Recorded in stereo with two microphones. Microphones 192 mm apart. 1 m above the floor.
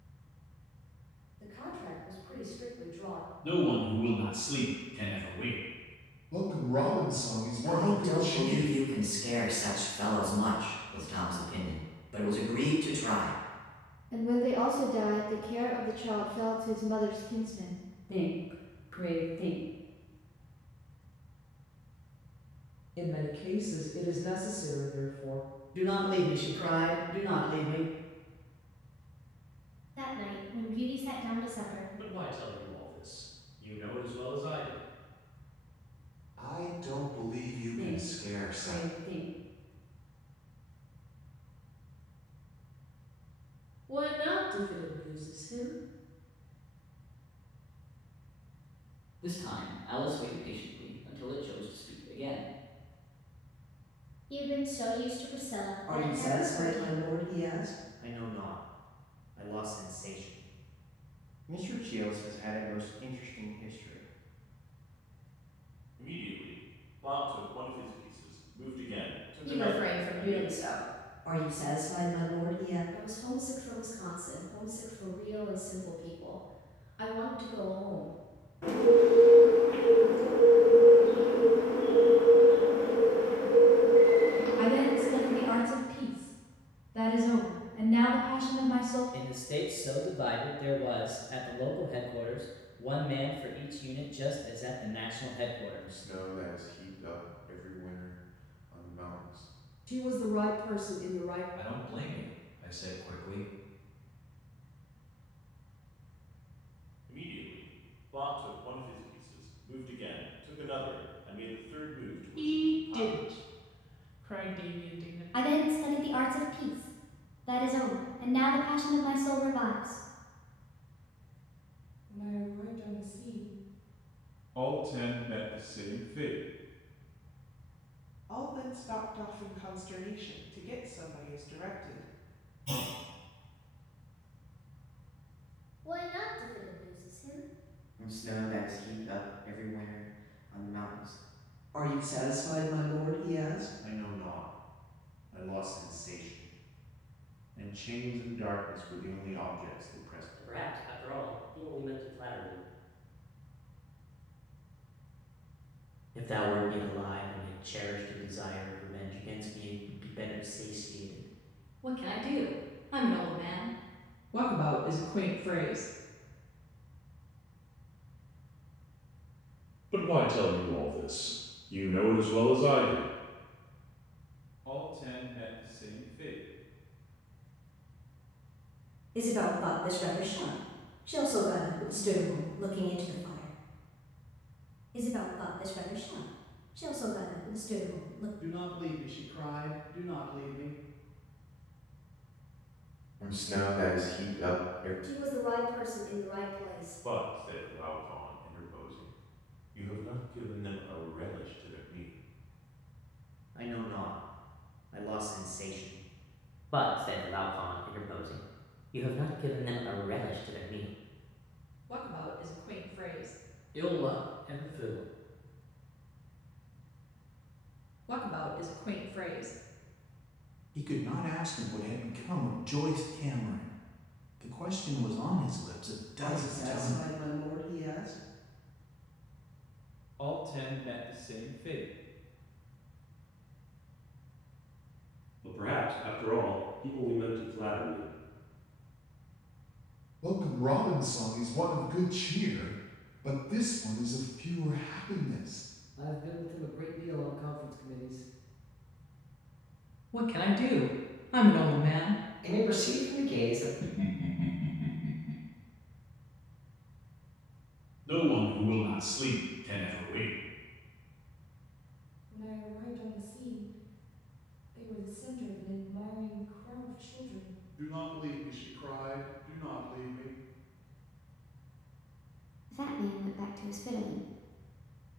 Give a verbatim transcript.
The contract was pretty strictly drawn. No one who will not sleep can ever win. Look, Robin's song is more I don't believe you can scare such fellows much, was Tom's opinion, but it was agreed to try. And when they also died, the care of the child fell to his mother's kinsmen. Think, pray, think. In many cases, it is necessary, therefore. Do not leave me, she cried. Do not leave me. That night, when Beauty sat down to supper... But why tell you all this? You know it as well as I do. I don't believe you think, can scare some. Think. Why not, if it amuses him? This time, Alice waited patiently until it chose to speak again. You've been so used to Priscilla. Are you satisfied, my lord? He asked. I know not. I lost sensation. Mister Chills has had a most interesting history. Immediately, Bob took one of his pieces, moved again. You refrain from doing so. Are you satisfied, my lord? Yeah. I was homesick for Wisconsin, homesick for real and simple people. I wanted to go home. I then studied the arts of peace. That is over, and now the passion of my soul. In the state so divided, there was, at the local headquarters, one man for each unit, just as at the national headquarters. Snow that is heaped up every winter on the mountains. She was the right person in the right... I don't blame you, I said quickly. Immediately, Bob took one of his pieces, moved again, took another, and made the third move towards... He didn't, cried Davy indignantly. I then studied the arts of peace. That is over, and now the passion of my soul revives. When I arrived on the scene, all ten met the same fate. All then stopped off in consternation to get somebody as directed. Why not, if it amuses him? From snow that is heaped up every winter on the mountains. Are you satisfied, my lord? He asked. I know not. I lost sensation. And chains and darkness were the only objects that pressed me. Perhaps, after all, he only meant to flatter me. If thou wert yet alive and had cherished a desire of revenge against me, it would be better satiated. What can I do? I'm an old man. Walkabout is a quaint phrase. But why tell you all this? You know it as well as I do. All ten had the same fate. Isabel thought this rather sharp. She also got up and stood a moment, looking into the fire. Isabel thought this rather sharp. She also got up and stood a moment, look. Do not leave me, she cried. Do not leave me. From snow that is heaped up. She was the right person in the right place. But, said Laocoon, interposing, you have not given them a relish to their meat. I know not. I lost sensation. But, said Laocoon, interposing, you have not given them a relish to their meat. Walkabout is a quaint phrase. Ill luck and the fool. Walkabout is a quaint phrase. He could not ask him what had become of Joyce Cameron. The question was on his lips a dozen times. Satisfied, my lord? He asked. All ten met the same fate. But perhaps, after all, he only meant to flatter me. Welcome Robin's song is one of good cheer, but this one is of pure happiness. I've been with him a great deal on conference committees. What can I do? I'm an old man. They may proceed from the gaze of... No one who will not sleep can ever wake. When I arrived on the scene, they were the center of an admiring crowd of children. Do not leave me, she cried. Do not leave me. The fat man went back to his fiddling.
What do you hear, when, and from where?
1.4 s a woman speaking: 40° left (ahead or behind), 1.3 m
3.4 s a man speaking: 45° left (ahead or behind), 1.4 m
6.3 s a man speaking: 45° left (ahead or behind), 1.1 m
7.7 s a man speaking: 50° left (ahead or behind), 1.5 m
14.1 s a woman speaking: 45° left (ahead or behind), 0.8 m
18.1 s a woman speaking: 15° left (ahead or behind), 0.7 m
23.0 s a woman speaking: 35° left (ahead or behind), 0.5 m
25.7 s a man speaking: 45° left (ahead or behind), 0.9 m
30.0 s a woman speaking: 40° right (ahead or behind), 1.1 m
32.0 s a man speaking: 55° left (ahead or behind), 1.2 m
36.4 s a man speaking: 55° left (ahead or behind), 1.5 m
37.8 s a woman speaking: 60° right (ahead or behind), 0.7 m
43.9 s a woman speaking: 45° right (ahead or behind), 0.7 m
49.2 s a man speaking: 25° left (ahead or behind), 1.2 m
54.3 s a woman speaking: 30° left (ahead or behind), 0.7 m
55.9 s a woman speaking: centre (ahead or behind), 0.9 m
58.0 s a man speaking: 50° right (ahead or behind), 0.7 m
61.5 s a man speaking: 40° right (ahead or behind), 0.6 m
66.0 s a man speaking: 25° right (ahead or behind), 1.0 m
69.5 s a woman speaking: 15° left (ahead or behind), 0.7 m
71.2 s a woman speaking: 60° left (ahead or behind), 1.1 m
72.9 s a woman speaking: 80° left, 1.3 m
78.6 s a bird: 15° left (ahead or behind), 1.2 m
84.6 s a woman speaking: 45° left (ahead or behind), 1.1 m
89.1 s a man speaking: 50° left (ahead or behind), 0.5 m
95.8 s a man speaking: 45° left (ahead or behind), 0.8 m
99.9 s a woman speaking: 50° left (ahead or behind), 0.5 m
101.5 s a man speaking: 30° left (ahead or behind), 0.9 m
107.1 s a man speaking: 40° right (ahead or behind), 0.9 m
112.4 s a woman speaking: 5° right (ahead or behind), 0.6 m
115.3 s a woman speaking: 25° left (ahead or behind), 0.5 m
122.1 s a woman speaking: 40° left (ahead or behind), 1.3 m
124.5 s a man speaking: 20° right (ahead or behind), 1.5 m
128.3 s a woman speaking: 30° left (ahead or behind), 1.2 m
132.7 s a clunk: 45° right (ahead or behind), 1.1 m
135.8 s a woman speaking: 10° left (ahead or behind), 0.6 m
138.0 s a man speaking: 50° left (ahead or behind), 1.5 m
141.7 s a woman speaking: 10° right (ahead or behind), 0.9 m
143.8 s a man speaking: 45° right (ahead or behind), 1.2 m
150.3 s a man speaking: 15° right (ahead or behind), 1.0 m
156.2 s a man speaking: 10° left (ahead or behind), 0.8 m
161.8 s a woman speaking: 40° right (ahead or behind), 0.9 m
164.3 s a woman speaking: 65° left (ahead or behind), 0.7 m
169.9 s a man speaking: 40° left (ahead or behind), 0.9 m
174.7 s a man speaking: 55° left (ahead or behind), 1.7 m
179.2 s a woman speaking: 10° right (ahead or behind), 0.7 m
184.9 s a woman speaking: centre (ahead or behind), 0.7 m
188.4 s a man speaking: 40° left (ahead or behind), 1.5 m
193.2 s a man speaking: 45° left (ahead or behind), 1.3 m
195.0 s a woman speaking: 35° left (ahead or behind), 1.3 m
197.0 s a man speaking: 20° right (ahead or behind), 1.1 m
203.6 s a man speaking: 60° right (ahead or behind), 0.6 m
206.7 s a man speaking: 10° left (ahead or behind), 0.6 m
211.9 s a woman speaking: 70° left (ahead or behind), 1.2 m
213.7 s a man speaking: 10° left (ahead or behind), 1.0 m
218.1 s a woman speaking: 65° left (ahead or behind), 0.5 m
220.8 s a man speaking: centre (ahead or behind), 0.7 m
226.2 s a woman speaking: 65° left (ahead or behind), 1.6 m
230.2 s a man speaking: 40° left (ahead or behind), 0.6 m
235.4 s a man speaking: 45° left (ahead or behind), 1.6 m
240.2 s a man speaking: 40° left (ahead or behind), 1.0 m
246.0 s a man speaking: 55° left (ahead or behind), 0.9 m
250.1 s a woman speaking: 55° left (ahead or behind), 0.5 m
252.4 s a man speaking: 50° left (ahead or behind), 1.5 m
253.8 s laughter: 20° left (ahead or behind), 0.6 m
258.1 s a man speaking: 20° right (ahead or behind), 1.0 m
262.3 s a woman speaking: 60° left (ahead or behind), 1.5 m
267.8 s a man speaking: 20° right (ahead or behind), 0.8 m
272.7 s a woman speaking: 15° left (ahead or behind), 0.5 m